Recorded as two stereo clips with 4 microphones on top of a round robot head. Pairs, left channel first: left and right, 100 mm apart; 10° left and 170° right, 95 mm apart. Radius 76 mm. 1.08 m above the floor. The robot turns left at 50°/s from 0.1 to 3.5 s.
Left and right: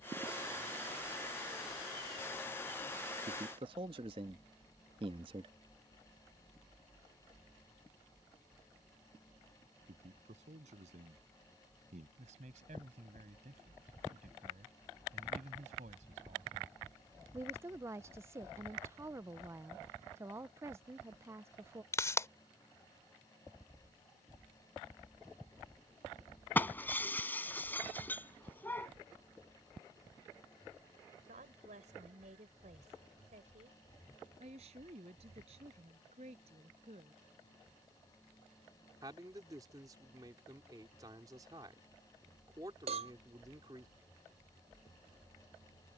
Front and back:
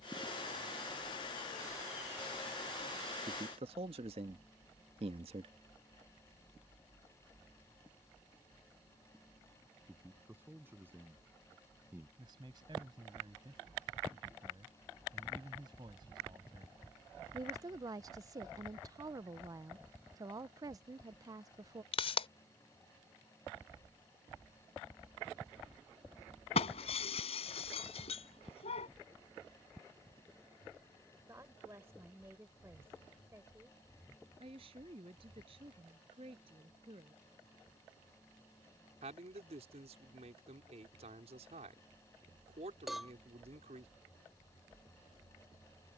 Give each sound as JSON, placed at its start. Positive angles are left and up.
{"t": 3.3, "sound": "a man speaking", "azimuth_deg": -125}
{"t": 9.9, "sound": "a man speaking", "azimuth_deg": -95}
{"t": 12.2, "sound": "a man speaking", "azimuth_deg": -115}
{"t": 17.3, "sound": "a woman speaking", "azimuth_deg": -140}
{"t": 21.9, "sound": "a pop", "azimuth_deg": 30}
{"t": 26.6, "sound": "breaking glass", "azimuth_deg": 20}
{"t": 31.3, "sound": "a woman speaking", "azimuth_deg": -100}
{"t": 34.4, "sound": "a woman speaking", "azimuth_deg": -125}
{"t": 39.0, "sound": "a man speaking", "azimuth_deg": -150}
{"t": 42.9, "sound": "a cowbell", "azimuth_deg": -85}